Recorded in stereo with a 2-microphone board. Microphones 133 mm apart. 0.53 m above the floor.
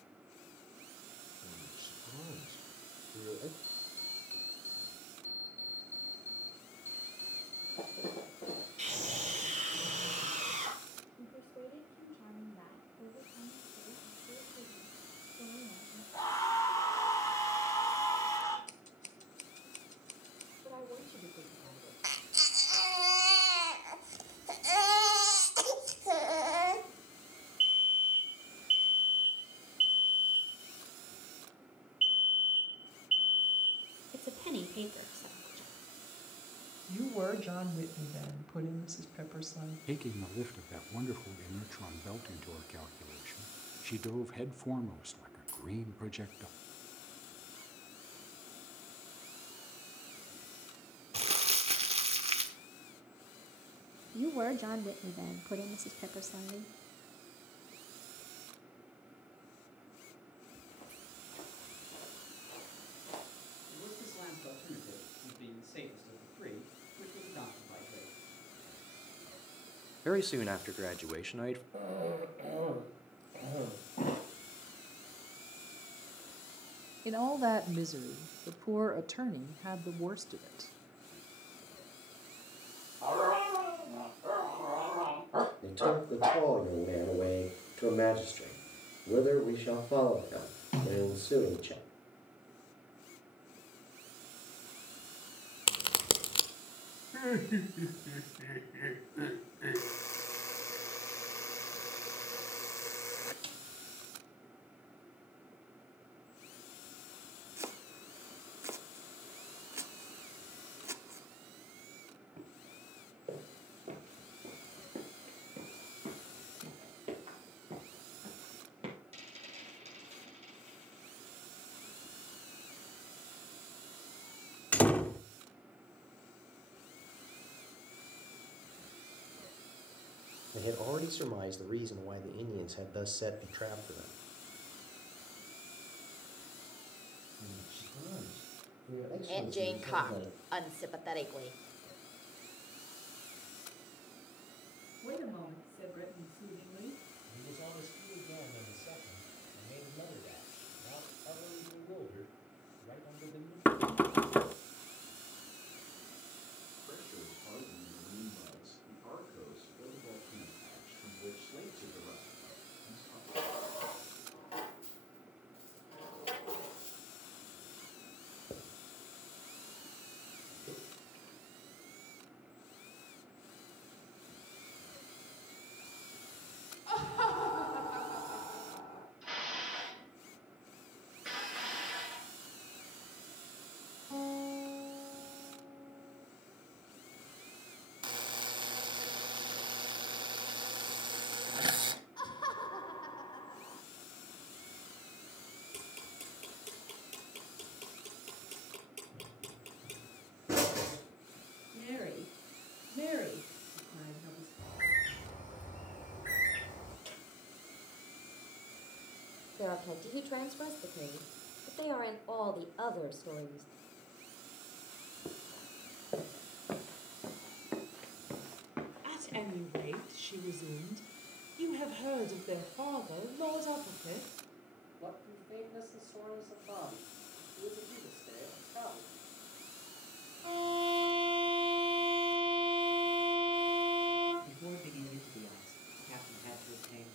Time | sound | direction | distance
1.4 | a man speaking | 35° right (ahead or behind) | 1.5 m
3.6 | an alarm clock | 65° left (ahead or behind) | 6.5 m
8.8 | a scream | 55° right (ahead or behind) | 8 m
11.2 | a woman speaking | 20° left (ahead or behind) | 2 m
16.1 | a scream | 25° left (ahead or behind) | 3.5 m
18.7 | scissors | 65° left (ahead or behind) | 1.0 m
20.6 | a woman speaking | 20° right (ahead or behind) | 1.7 m
22.0 | a baby crying | 25° right (ahead or behind) | 1.1 m
27.6 | a fire alarm | 5° right (ahead or behind) | 5 m
34.1 | a woman speaking | 55° right (ahead or behind) | 2 m
36.9 | a woman speaking | 5° right (ahead or behind) | 2.5 m
39.9 | a man speaking | centre (ahead or behind) | 0.8 m
45.5 | a dropped coin | 40° right (ahead or behind) | 8 m
51.1 | crumpling | 50° right (ahead or behind) | 1.3 m
54.1 | a woman speaking | 25° right (ahead or behind) | 0.8 m
60.5 | footsteps | 50° left (ahead or behind) | 3.5 m
63.7 | a man speaking | 55° left (ahead or behind) | 6 m
70.0 | a man speaking | centre (ahead or behind) | 0.7 m
71.7 | a cough | 70° right (ahead or behind) | 2.5 m
74.0 | a thud | 80° left | 1.9 m
77.0 | a woman speaking | 25° right (ahead or behind) | 0.7 m
83.0 | a dog barking | 30° right (ahead or behind) | 5.5 m
85.6 | a man speaking | 40° left (ahead or behind) | 7.5 m
90.7 | a snare drum | 80° left | 4.5 m
95.7 | a crack | 40° left (ahead or behind) | 0.9 m
97.1 | laughter | 15° left (ahead or behind) | 3.5 m
99.8 | a buzzer | 20° left (ahead or behind) | 0.8 m
103.4 | a snare drum | 45° right (ahead or behind) | 1.3 m
107.6 | chopping | 20° right (ahead or behind) | 0.6 m
112.4 | footsteps | 70° right (ahead or behind) | 4.5 m
119.1 | a rattle | 50° right (ahead or behind) | 7.5 m
124.7 | a door slam | 10° left (ahead or behind) | 0.9 m
130.5 | a man speaking | 35° right (ahead or behind) | 1.3 m
137.4 | a man speaking | 35° right (ahead or behind) | 3 m
139.3 | a woman speaking | 5° left (ahead or behind) | 1.4 m
145.0 | a man speaking | 45° left (ahead or behind) | 7.5 m
147.3 | a man speaking | 70° left (ahead or behind) | 8.5 m
153.7 | knocking | 15° left (ahead or behind) | 0.5 m
156.8 | a man speaking | 5° right (ahead or behind) | 5 m
163.3 | a rattle | 45° left (ahead or behind) | 6 m
168.5 | writing | 50° left (ahead or behind) | 1.2 m
170.7 | a splash | 30° right (ahead or behind) | 9 m
176.9 | laughter | 50° left (ahead or behind) | 4.5 m
179.2 | dishes clattering | 5° right (ahead or behind) | 5 m
184.1 | a guitar | 5° right (ahead or behind) | 6 m
188.0 | a buzzer | 35° right (ahead or behind) | 0.5 m
192.2 | laughter | 35° left (ahead or behind) | 1.0 m
195.7 | ticking | 60° right (ahead or behind) | 9 m
199.1 | a pop | 20° right (ahead or behind) | 7 m
201.7 | a woman speaking | 35° right (ahead or behind) | 7 m
204.6 | a bird | 75° left (ahead or behind) | 6.5 m
207.1 | a squeak | 45° right (ahead or behind) | 8 m
209.6 | a woman speaking | 35° left (ahead or behind) | 1.5 m
215.2 | footsteps | 35° left (ahead or behind) | 2 m
219.0 | a woman speaking | 60° right (ahead or behind) | 1.6 m
225.0 | a man speaking | 30° right (ahead or behind) | 9 m
230.4 | a violin | 45° right (ahead or behind) | 1.6 m
234.4 | a man speaking | 75° left (ahead or behind) | 5 m